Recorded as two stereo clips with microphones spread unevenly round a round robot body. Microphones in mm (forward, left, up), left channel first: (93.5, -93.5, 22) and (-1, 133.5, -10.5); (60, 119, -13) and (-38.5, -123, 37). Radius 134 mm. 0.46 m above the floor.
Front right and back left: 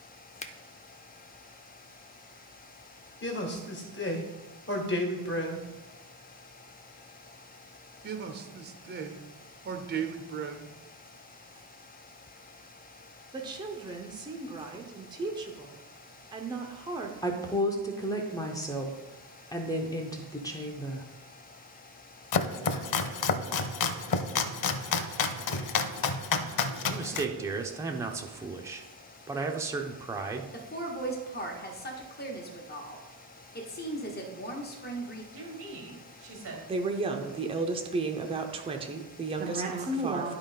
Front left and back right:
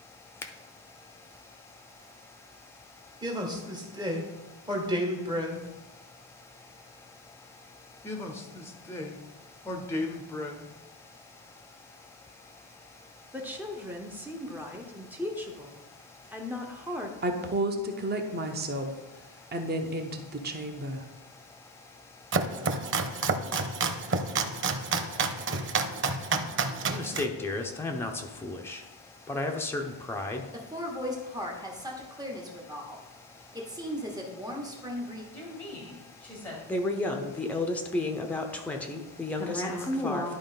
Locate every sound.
0.4 s a finger snap: straight ahead, 0.7 m
3.2 s a man speaking: 30° right, 1.7 m
8.0 s a man speaking: 135° left, 1.1 m
13.3 s a woman speaking: 150° left, 0.8 m
17.2 s a woman speaking: 145° right, 0.7 m
22.3 s chopping: 65° right, 0.6 m
26.9 s a man speaking: 90° left, 0.7 m
30.5 s a woman speaking: 30° right, 1.4 m
35.3 s a woman speaking: 145° left, 2 m
36.7 s a woman speaking: 125° left, 0.8 m
39.4 s a woman speaking: 125° left, 0.8 m